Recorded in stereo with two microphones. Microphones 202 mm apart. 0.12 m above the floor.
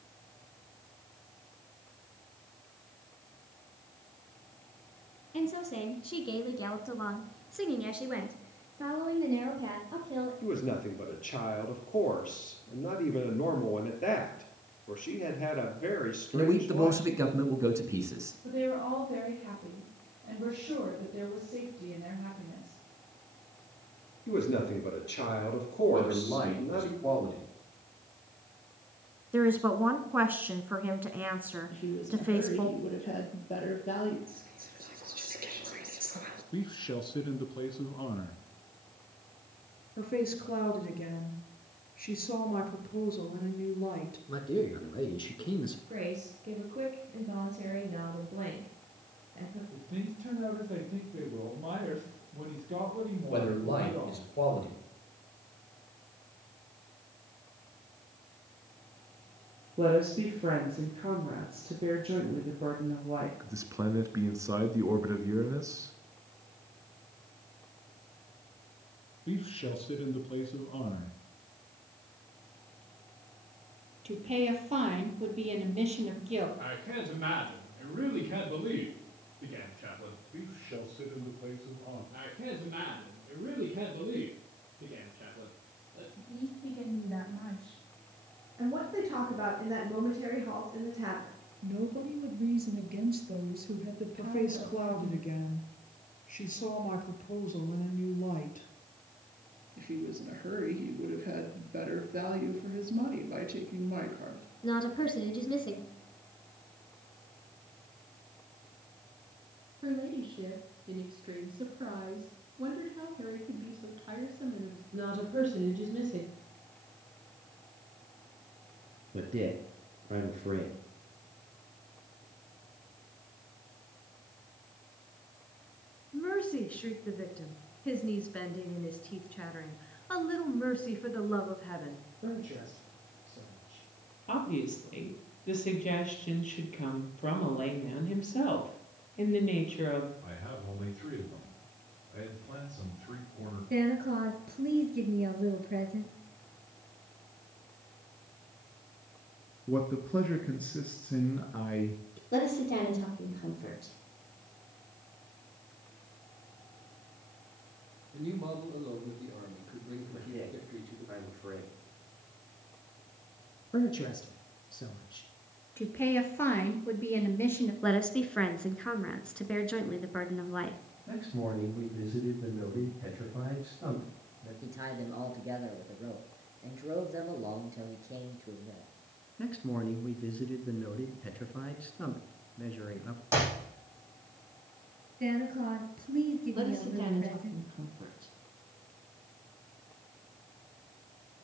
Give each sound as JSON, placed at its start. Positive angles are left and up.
{"t": 5.3, "sound": "a woman speaking", "side_deg": 40, "distance_m": 1.7}
{"t": 10.4, "sound": "a man speaking", "side_deg": 45, "distance_m": 2.5}
{"t": 16.3, "sound": "a man speaking", "side_deg": -15, "distance_m": 1.5}
{"t": 18.4, "sound": "a woman speaking", "side_deg": -65, "distance_m": 4.0}
{"t": 24.3, "sound": "a man speaking", "side_deg": 65, "distance_m": 3.5}
{"t": 25.9, "sound": "a man speaking", "side_deg": 5, "distance_m": 5.0}
{"t": 29.3, "sound": "a woman speaking", "side_deg": -10, "distance_m": 1.1}
{"t": 31.7, "sound": "a woman speaking", "side_deg": 35, "distance_m": 3.5}
{"t": 34.3, "sound": "whispering", "side_deg": -50, "distance_m": 1.9}
{"t": 36.5, "sound": "a man speaking", "side_deg": 25, "distance_m": 1.1}
{"t": 40.0, "sound": "a woman speaking", "side_deg": 50, "distance_m": 2.5}
{"t": 44.3, "sound": "a man speaking", "side_deg": 25, "distance_m": 1.2}
{"t": 45.9, "sound": "a woman speaking", "side_deg": -40, "distance_m": 2.5}
{"t": 49.7, "sound": "a man speaking", "side_deg": -40, "distance_m": 4.0}
{"t": 53.3, "sound": "a man speaking", "side_deg": 60, "distance_m": 4.5}
{"t": 59.8, "sound": "a woman speaking", "side_deg": -30, "distance_m": 2.5}
{"t": 63.4, "sound": "a man speaking", "side_deg": -15, "distance_m": 1.1}
{"t": 69.3, "sound": "a man speaking", "side_deg": 30, "distance_m": 1.7}
{"t": 74.0, "sound": "a woman speaking", "side_deg": -35, "distance_m": 2.5}
{"t": 76.6, "sound": "a man speaking", "side_deg": -45, "distance_m": 5.5}
{"t": 80.3, "sound": "a man speaking", "side_deg": -15, "distance_m": 8.5}
{"t": 82.1, "sound": "a man speaking", "side_deg": -50, "distance_m": 3.0}
{"t": 86.2, "sound": "a woman speaking", "side_deg": 5, "distance_m": 5.5}
{"t": 88.6, "sound": "a woman speaking", "side_deg": -20, "distance_m": 2.5}
{"t": 91.6, "sound": "a woman speaking", "side_deg": -55, "distance_m": 2.5}
{"t": 94.2, "sound": "a woman speaking", "side_deg": 40, "distance_m": 2.5}
{"t": 99.8, "sound": "a woman speaking", "side_deg": -50, "distance_m": 2.5}
{"t": 104.6, "sound": "a woman speaking", "side_deg": 25, "distance_m": 1.8}
{"t": 109.8, "sound": "a woman speaking", "side_deg": -25, "distance_m": 1.9}
{"t": 114.9, "sound": "a woman speaking", "side_deg": -40, "distance_m": 3.5}
{"t": 119.1, "sound": "a man speaking", "side_deg": -40, "distance_m": 1.6}
{"t": 126.1, "sound": "a woman speaking", "side_deg": 5, "distance_m": 1.7}
{"t": 132.2, "sound": "a man speaking", "side_deg": -45, "distance_m": 4.5}
{"t": 134.3, "sound": "a woman speaking", "side_deg": 40, "distance_m": 3.5}
{"t": 140.2, "sound": "a man speaking", "side_deg": -40, "distance_m": 7.5}
{"t": 143.7, "sound": "a woman speaking", "side_deg": -50, "distance_m": 1.7}
{"t": 149.7, "sound": "a man speaking", "side_deg": 5, "distance_m": 1.4}
{"t": 152.3, "sound": "a woman speaking", "side_deg": 55, "distance_m": 4.0}
{"t": 158.1, "sound": "a man speaking", "side_deg": -30, "distance_m": 4.5}
{"t": 160.1, "sound": "a man speaking", "side_deg": -15, "distance_m": 7.0}
{"t": 163.7, "sound": "a man speaking", "side_deg": 25, "distance_m": 1.2}
{"t": 165.8, "sound": "a woman speaking", "side_deg": 10, "distance_m": 1.9}
{"t": 167.8, "sound": "a woman speaking", "side_deg": 5, "distance_m": 1.3}
{"t": 171.1, "sound": "a man speaking", "side_deg": -10, "distance_m": 7.5}
{"t": 174.6, "sound": "a man speaking", "side_deg": -15, "distance_m": 2.0}
{"t": 179.4, "sound": "a man speaking", "side_deg": 5, "distance_m": 1.5}
{"t": 183.3, "sound": "a clap", "side_deg": -15, "distance_m": 5.5}
{"t": 185.2, "sound": "a woman speaking", "side_deg": -45, "distance_m": 2.5}
{"t": 186.6, "sound": "a woman speaking", "side_deg": -25, "distance_m": 1.6}